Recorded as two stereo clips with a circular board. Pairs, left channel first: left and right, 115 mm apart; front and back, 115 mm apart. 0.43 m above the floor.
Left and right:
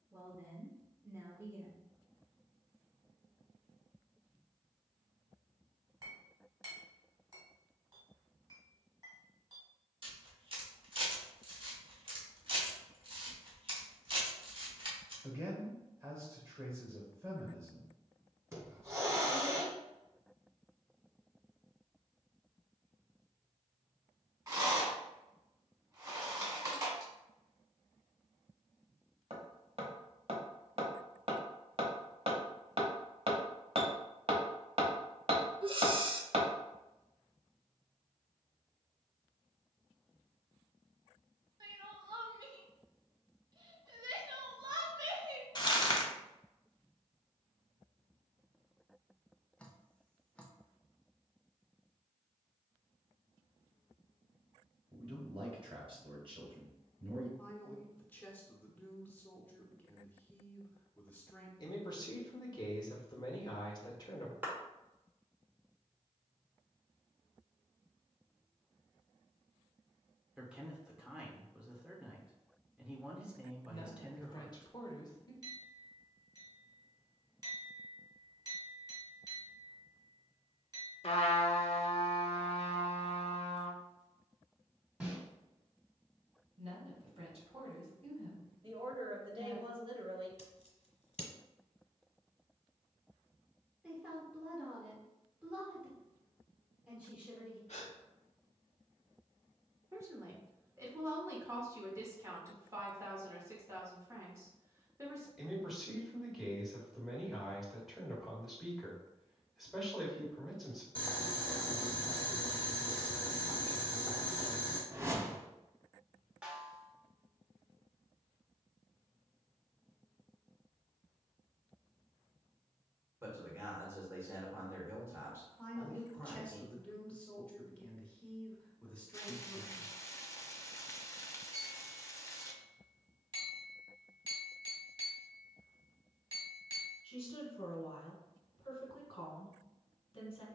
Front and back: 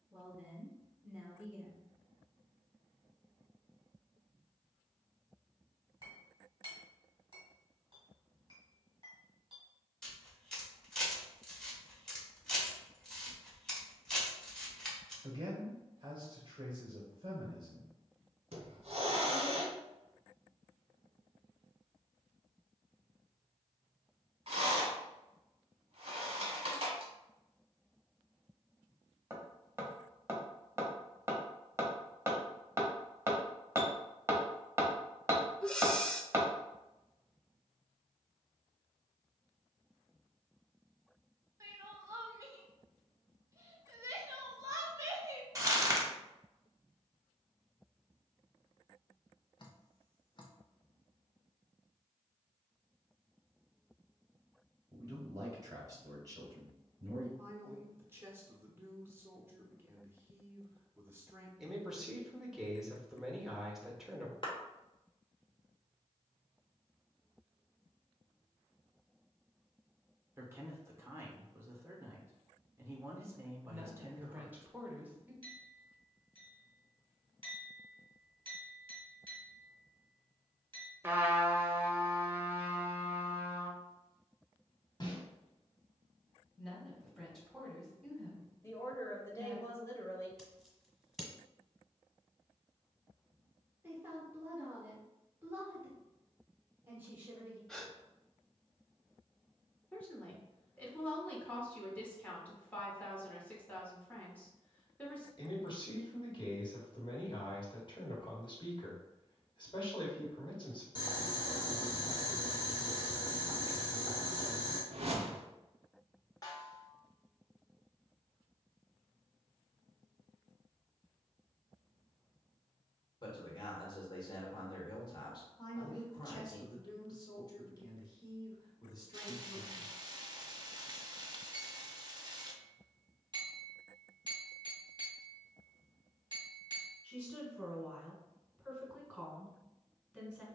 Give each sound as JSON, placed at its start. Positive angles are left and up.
{"t": 0.1, "sound": "a woman speaking", "azimuth_deg": -120, "distance_m": 0.8}
{"t": 6.0, "sound": "a clink", "azimuth_deg": -140, "distance_m": 1.7}
{"t": 10.0, "sound": "a camera shutter", "azimuth_deg": -80, "distance_m": 1.3}
{"t": 15.2, "sound": "a man speaking", "azimuth_deg": -150, "distance_m": 1.2}
{"t": 18.5, "sound": "a hiss", "azimuth_deg": -155, "distance_m": 0.9}
{"t": 24.5, "sound": "a rattle", "azimuth_deg": -150, "distance_m": 1.4}
{"t": 29.3, "sound": "hammering", "azimuth_deg": -115, "distance_m": 1.0}
{"t": 35.6, "sound": "breathing", "azimuth_deg": -80, "distance_m": 0.6}
{"t": 41.6, "sound": "crying", "azimuth_deg": -125, "distance_m": 0.8}
{"t": 45.5, "sound": "crumpling", "azimuth_deg": 125, "distance_m": 0.9}
{"t": 49.6, "sound": "dripping", "azimuth_deg": 15, "distance_m": 0.7}
{"t": 54.9, "sound": "a man speaking", "azimuth_deg": -125, "distance_m": 1.8}
{"t": 57.4, "sound": "a man speaking", "azimuth_deg": 145, "distance_m": 0.8}
{"t": 61.6, "sound": "a man speaking", "azimuth_deg": 95, "distance_m": 0.9}
{"t": 64.4, "sound": "a clap", "azimuth_deg": -20, "distance_m": 1.1}
{"t": 70.4, "sound": "a man speaking", "azimuth_deg": -160, "distance_m": 1.0}
{"t": 73.7, "sound": "a woman speaking", "azimuth_deg": 115, "distance_m": 1.0}
{"t": 75.4, "sound": "a clink", "azimuth_deg": -140, "distance_m": 2.0}
{"t": 81.0, "sound": "a trumpet", "azimuth_deg": 110, "distance_m": 0.7}
{"t": 85.0, "sound": "a snare drum", "azimuth_deg": -15, "distance_m": 1.7}
{"t": 86.6, "sound": "a woman speaking", "azimuth_deg": -85, "distance_m": 2.0}
{"t": 88.6, "sound": "a woman speaking", "azimuth_deg": -60, "distance_m": 1.3}
{"t": 90.4, "sound": "scissors", "azimuth_deg": 90, "distance_m": 1.3}
{"t": 93.8, "sound": "a woman speaking", "azimuth_deg": -150, "distance_m": 1.2}
{"t": 97.7, "sound": "a gasp", "azimuth_deg": 85, "distance_m": 0.8}
{"t": 99.9, "sound": "a woman speaking", "azimuth_deg": -60, "distance_m": 1.3}
{"t": 105.4, "sound": "a man speaking", "azimuth_deg": 0, "distance_m": 1.5}
{"t": 111.0, "sound": "boiling", "azimuth_deg": 20, "distance_m": 1.2}
{"t": 114.9, "sound": "a whoosh", "azimuth_deg": -155, "distance_m": 0.6}
{"t": 116.4, "sound": "a snare drum", "azimuth_deg": -15, "distance_m": 1.0}
{"t": 123.2, "sound": "a man speaking", "azimuth_deg": -30, "distance_m": 1.2}
{"t": 125.6, "sound": "a man speaking", "azimuth_deg": 15, "distance_m": 1.3}
{"t": 129.1, "sound": "frying", "azimuth_deg": 145, "distance_m": 0.6}
{"t": 131.5, "sound": "a clink", "azimuth_deg": -130, "distance_m": 2.0}
{"t": 137.0, "sound": "a woman speaking", "azimuth_deg": 85, "distance_m": 1.7}